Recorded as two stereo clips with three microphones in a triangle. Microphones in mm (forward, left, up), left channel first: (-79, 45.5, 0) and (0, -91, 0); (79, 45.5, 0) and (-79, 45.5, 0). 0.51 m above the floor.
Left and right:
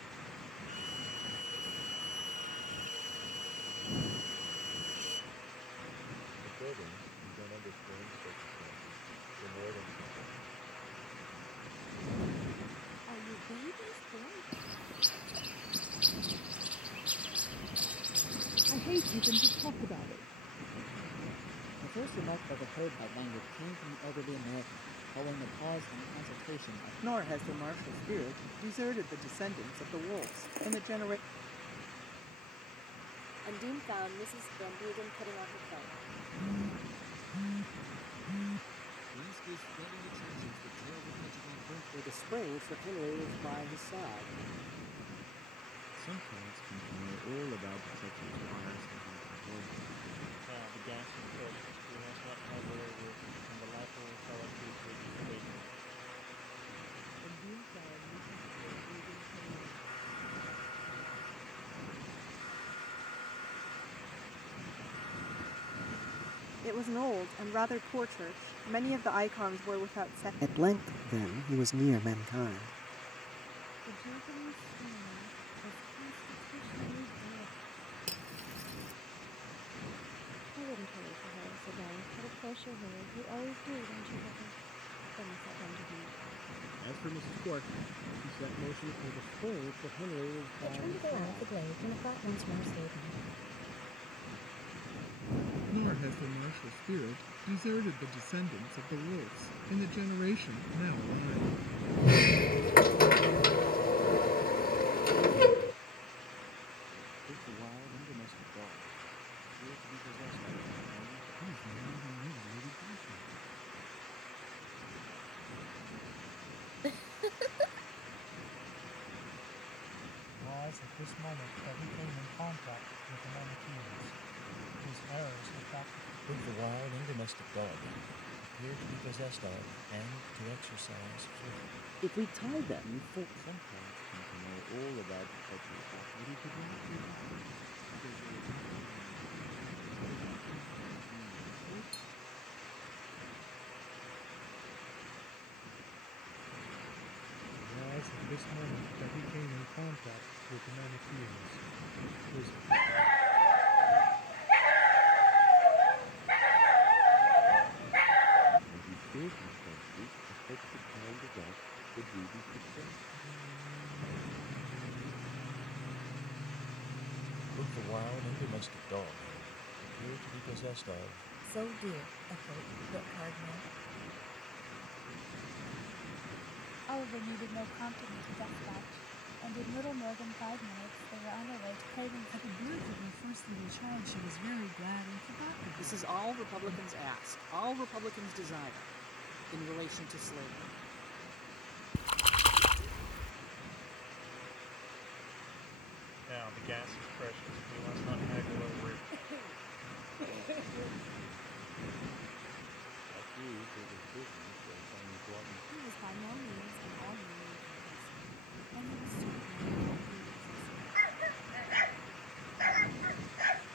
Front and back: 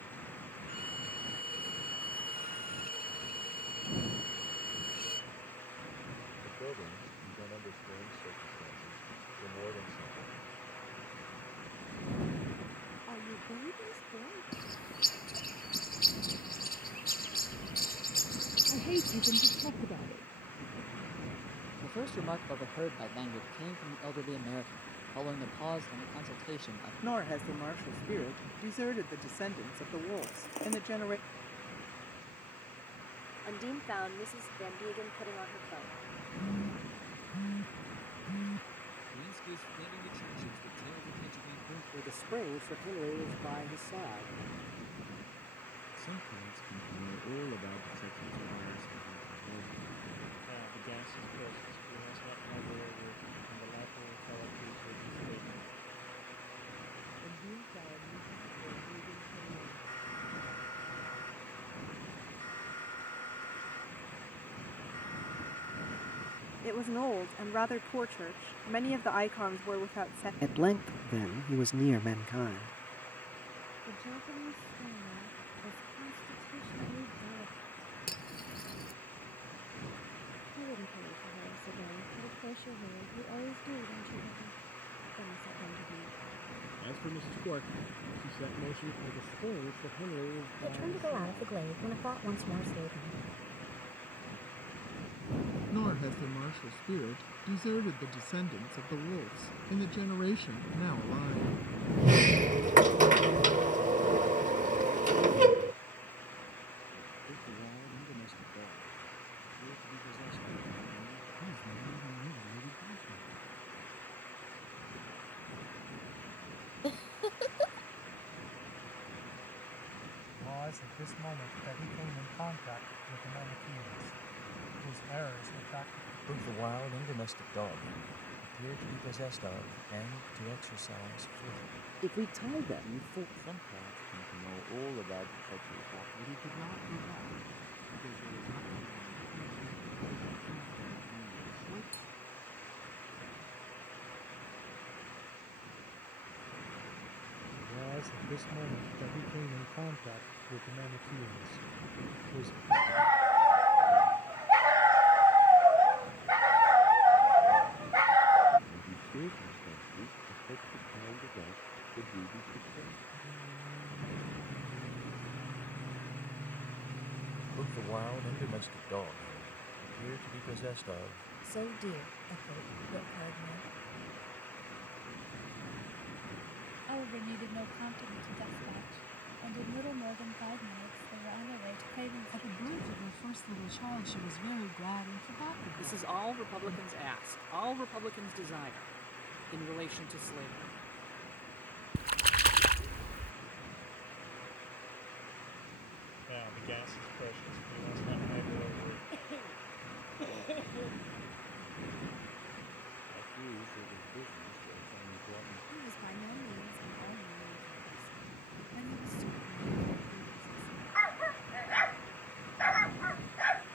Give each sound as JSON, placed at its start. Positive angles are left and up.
{"t": 0.7, "sound": "a violin", "azimuth_deg": -25}
{"t": 6.4, "sound": "a man speaking", "azimuth_deg": -60}
{"t": 13.1, "sound": "a woman speaking", "azimuth_deg": 70}
{"t": 14.5, "sound": "a bird", "azimuth_deg": 20}
{"t": 18.7, "sound": "a woman speaking", "azimuth_deg": 40}
{"t": 21.8, "sound": "a man speaking", "azimuth_deg": 85}
{"t": 27.0, "sound": "a woman speaking", "azimuth_deg": -35}
{"t": 30.2, "sound": "crushing", "azimuth_deg": -45}
{"t": 33.5, "sound": "a woman speaking", "azimuth_deg": -80}
{"t": 36.4, "sound": "a phone buzzing", "azimuth_deg": 15}
{"t": 39.1, "sound": "a man speaking", "azimuth_deg": 10}
{"t": 41.9, "sound": "a man speaking", "azimuth_deg": -115}
{"t": 46.0, "sound": "a man speaking", "azimuth_deg": 5}
{"t": 50.5, "sound": "a man speaking", "azimuth_deg": -10}
{"t": 57.2, "sound": "a woman speaking", "azimuth_deg": 75}
{"t": 59.9, "sound": "an alarm", "azimuth_deg": 65}
{"t": 66.6, "sound": "a woman speaking", "azimuth_deg": -45}
{"t": 70.4, "sound": "a man speaking", "azimuth_deg": -65}
{"t": 73.9, "sound": "a woman speaking", "azimuth_deg": 110}
{"t": 78.1, "sound": "cutlery clinking", "azimuth_deg": -20}
{"t": 80.6, "sound": "a woman speaking", "azimuth_deg": 25}
{"t": 86.8, "sound": "a man speaking", "azimuth_deg": 60}
{"t": 89.0, "sound": "a man speaking", "azimuth_deg": 40}
{"t": 90.6, "sound": "a woman speaking", "azimuth_deg": 105}
{"t": 95.7, "sound": "a woman speaking", "azimuth_deg": -55}
{"t": 102.0, "sound": "a sliding door", "azimuth_deg": 140}
{"t": 107.3, "sound": "a man speaking", "azimuth_deg": 5}
{"t": 111.4, "sound": "a man speaking", "azimuth_deg": 20}
{"t": 116.8, "sound": "a giggle", "azimuth_deg": -50}
{"t": 120.3, "sound": "a man speaking", "azimuth_deg": 70}
{"t": 126.3, "sound": "a man speaking", "azimuth_deg": -65}
{"t": 132.0, "sound": "a man speaking", "azimuth_deg": -135}
{"t": 133.4, "sound": "a man speaking", "azimuth_deg": 100}
{"t": 136.1, "sound": "a man speaking", "azimuth_deg": 95}
{"t": 141.9, "sound": "a bell", "azimuth_deg": -75}
{"t": 147.6, "sound": "a man speaking", "azimuth_deg": 115}
{"t": 152.7, "sound": "a dog barking", "azimuth_deg": 110}
{"t": 158.7, "sound": "a man speaking", "azimuth_deg": 55}
{"t": 163.1, "sound": "singing", "azimuth_deg": 120}
{"t": 167.6, "sound": "a man speaking", "azimuth_deg": 75}
{"t": 171.4, "sound": "a woman speaking", "azimuth_deg": 15}
{"t": 176.9, "sound": "a woman speaking", "azimuth_deg": -175}
{"t": 182.3, "sound": "a woman speaking", "azimuth_deg": -55}
{"t": 185.8, "sound": "a man speaking", "azimuth_deg": -110}
{"t": 191.9, "sound": "a splash", "azimuth_deg": 165}
{"t": 196.3, "sound": "a man speaking", "azimuth_deg": 25}
{"t": 199.1, "sound": "a cough", "azimuth_deg": -45}
{"t": 203.1, "sound": "a man speaking", "azimuth_deg": -10}
{"t": 205.7, "sound": "a woman speaking", "azimuth_deg": -5}
{"t": 210.9, "sound": "a dog barking", "azimuth_deg": -80}